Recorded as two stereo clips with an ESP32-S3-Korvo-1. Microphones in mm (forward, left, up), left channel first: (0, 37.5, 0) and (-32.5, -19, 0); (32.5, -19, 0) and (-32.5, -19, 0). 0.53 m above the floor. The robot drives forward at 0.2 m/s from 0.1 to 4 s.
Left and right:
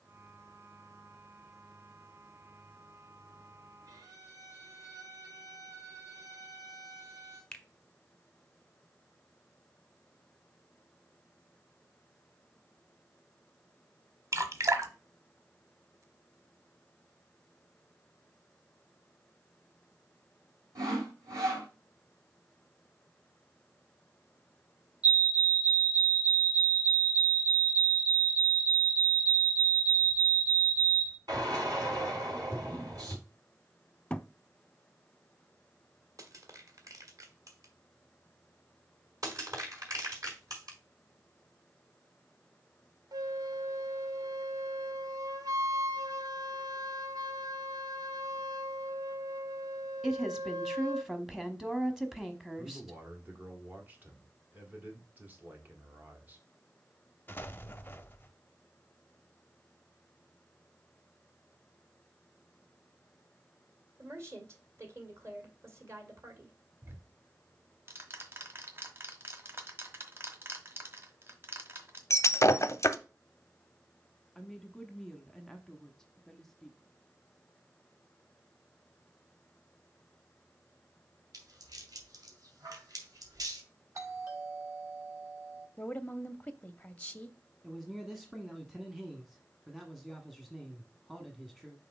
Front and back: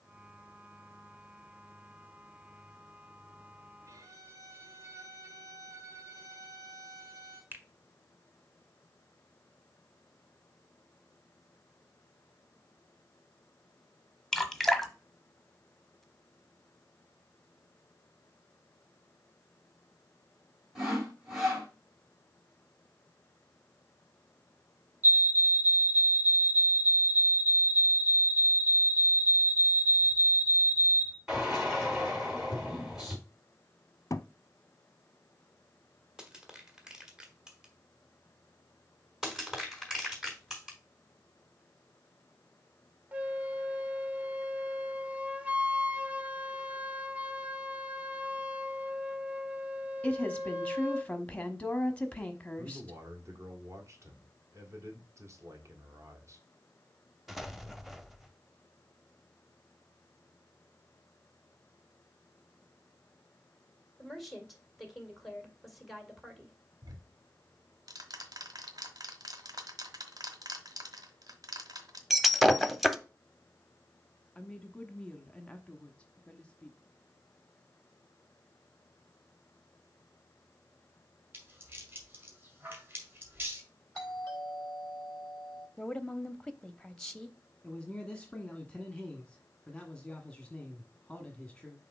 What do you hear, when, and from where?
3.9 s a violin: 145° right, 2.5 m
7.5 s a finger snap: 135° left, 1.0 m
14.3 s dripping: 85° right, 1.0 m
20.8 s sawing: 100° right, 4.5 m
25.0 s a fire alarm: 170° right, 2.5 m
31.3 s a drill: 100° right, 4.5 m
34.1 s a thud: 10° right, 0.5 m
36.2 s crushing: 105° right, 1.5 m
39.2 s crushing: 100° right, 4.5 m
43.1 s a flute: 115° right, 0.7 m
50.0 s a woman speaking: 45° right, 1.0 m
52.6 s a man speaking: 175° right, 1.8 m
57.3 s an explosion: 95° left, 0.6 m
64.0 s a woman speaking: 90° right, 1.9 m
66.8 s ticking: 175° right, 1.3 m
72.1 s breaking glass: 90° left, 0.6 m
74.3 s a woman speaking: 5° right, 0.9 m
81.3 s a rattle: 125° right, 2.0 m
84.0 s a doorbell: 75° right, 4 m
85.8 s a woman speaking: 65° left, 0.6 m
87.6 s a man speaking: 35° right, 1.2 m